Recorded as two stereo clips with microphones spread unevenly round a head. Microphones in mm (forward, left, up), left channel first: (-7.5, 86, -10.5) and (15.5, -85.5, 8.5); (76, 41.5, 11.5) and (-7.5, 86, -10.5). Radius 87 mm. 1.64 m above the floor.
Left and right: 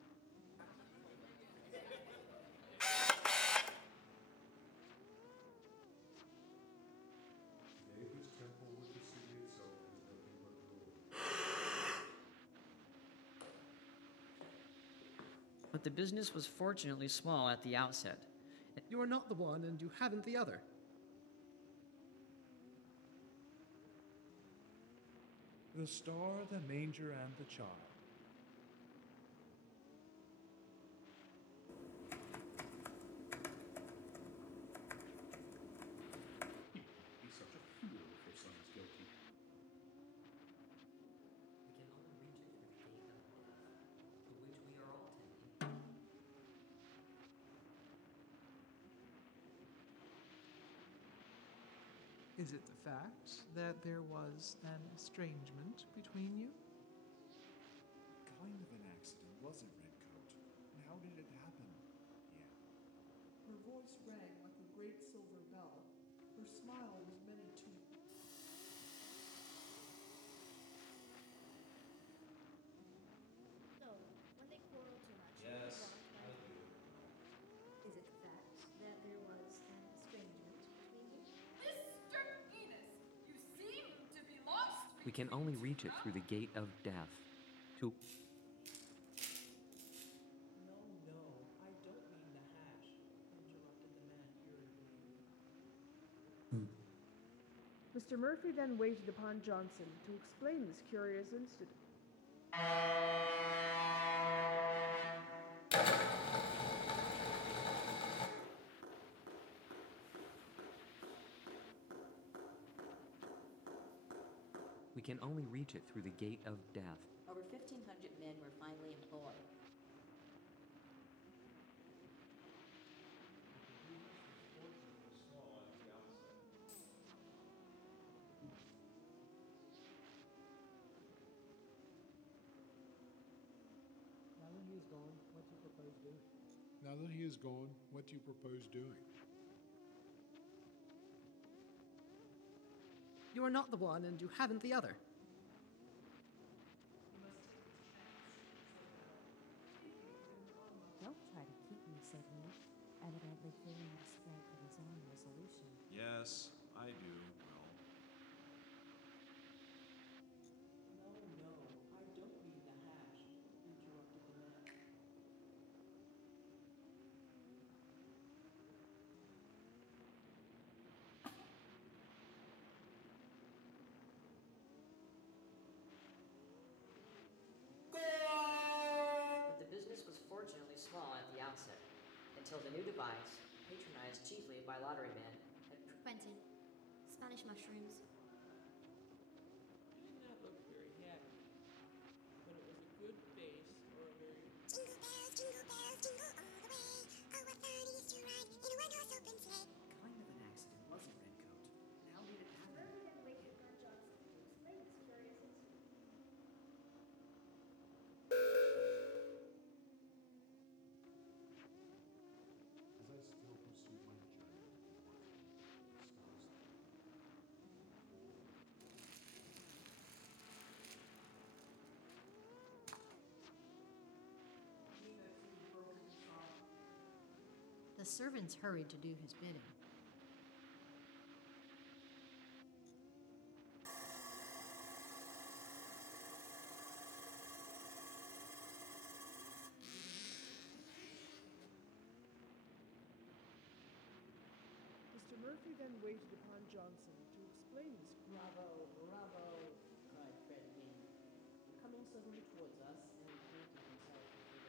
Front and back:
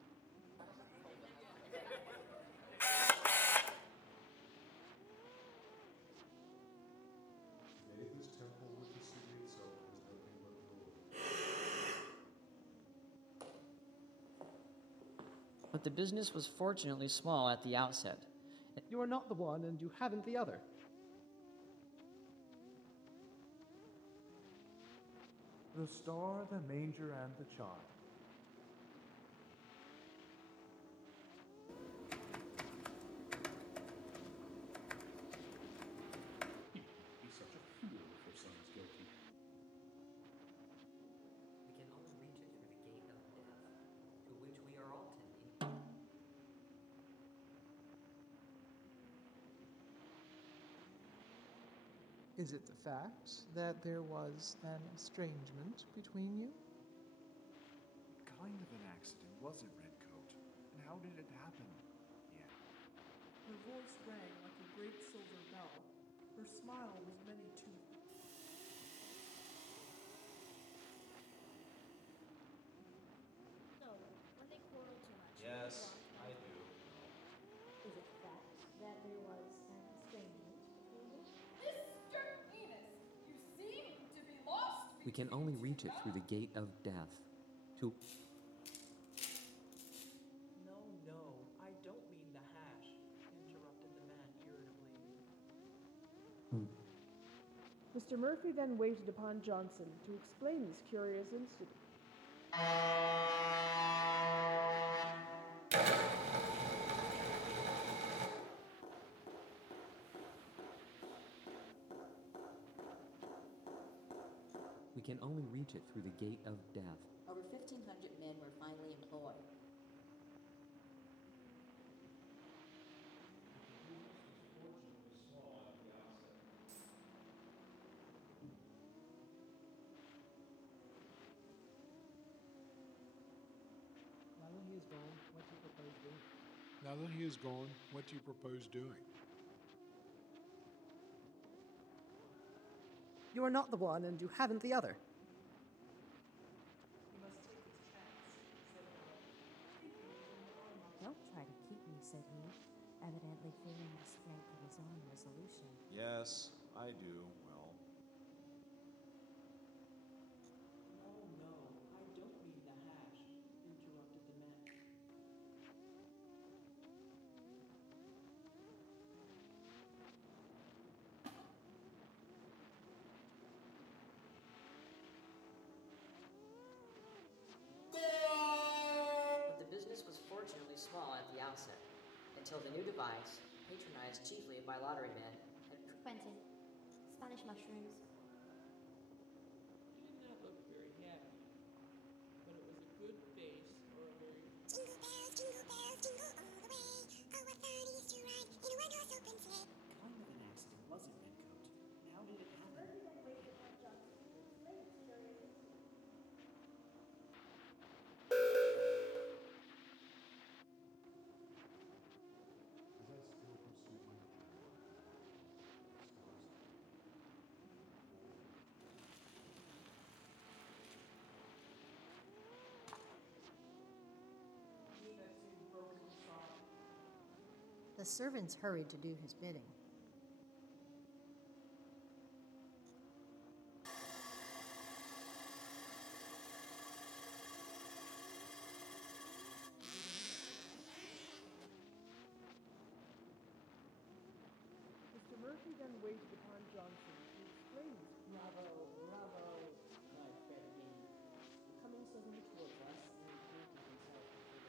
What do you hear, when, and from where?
0.6 s laughter: 115° left, 0.8 m; by 3.8 s 35° left, 5 m
2.8 s a camera shutter: 5° left, 1.2 m
7.8 s a man speaking: 20° left, 7.5 m
11.1 s breathing: 165° right, 1.8 m
13.4 s footsteps: 95° left, 5.5 m; by 16.4 s 130° left, 5.5 m
15.7 s a man speaking: 110° left, 0.7 m
18.9 s a man speaking: 110° right, 0.8 m
25.7 s a man speaking: 130° right, 1.1 m
31.7 s typing on a keyboard: 20° left, 1.3 m
36.7 s a man speaking: 145° left, 2.5 m
41.7 s a man speaking: 80° left, 7 m
45.6 s a snare drum: 120° left, 1.1 m
52.4 s a woman speaking: 100° left, 0.8 m
58.1 s a man speaking: 45° left, 2 m
63.5 s a woman speaking: 40° left, 3 m
68.1 s a hiss: 170° left, 4.5 m
73.8 s a woman speaking: 35° right, 1.7 m
75.4 s a man speaking: 55° left, 8.5 m
77.8 s a woman speaking: 105° right, 5 m
81.6 s a shout: 85° right, 4 m
85.0 s a man speaking: 175° right, 0.6 m
88.0 s a camera shutter: 30° right, 5.5 m
90.5 s a woman speaking: 50° left, 5.5 m
96.5 s breathing: 110° right, 1.2 m
97.9 s a woman speaking: 130° left, 0.6 m
102.5 s a car horn: 15° left, 6.5 m
105.7 s a drill: 160° left, 4.5 m
108.4 s dripping: 65° right, 8 m
115.0 s a man speaking: 160° right, 0.6 m
117.3 s a woman speaking: 10° left, 3.5 m
123.5 s a man speaking: 175° right, 7.5 m
126.7 s a dropped coin: 160° left, 8.5 m
128.4 s a cupboard door: 10° right, 3 m
134.4 s a man speaking: 20° left, 1.7 m
136.8 s a man speaking: 60° left, 1.1 m
143.3 s a man speaking: 90° left, 0.6 m
147.1 s a woman speaking: 90° left, 5.5 m
151.0 s a woman speaking: 25° left, 1.0 m
155.9 s a man speaking: 100° left, 1.6 m
160.9 s a woman speaking: 25° right, 4.5 m
164.7 s a finger snap: 165° right, 5 m
171.2 s a splash: straight behind, 3.5 m
177.9 s a shout: straight ahead, 7 m
179.5 s a man speaking: 20° left, 5 m
186.1 s a woman speaking: 115° right, 2.5 m
189.9 s a woman speaking: 150° left, 3 m
194.7 s singing: 140° left, 0.5 m
199.8 s a man speaking: 130° left, 3.5 m
202.5 s a woman speaking: 125° right, 4.5 m
208.3 s an alarm: 65° left, 4 m
213.0 s a man speaking: 145° right, 5 m
218.8 s crumpling: 120° right, 2.0 m
224.9 s a woman speaking: 95° left, 8.5 m
228.0 s a woman speaking: 90° left, 1.1 m
233.8 s sawing: 55° right, 1.3 m
239.8 s a zipper: 60° left, 1.3 m
245.1 s a woman speaking: 125° right, 0.6 m
248.3 s a woman speaking: 150° left, 2.5 m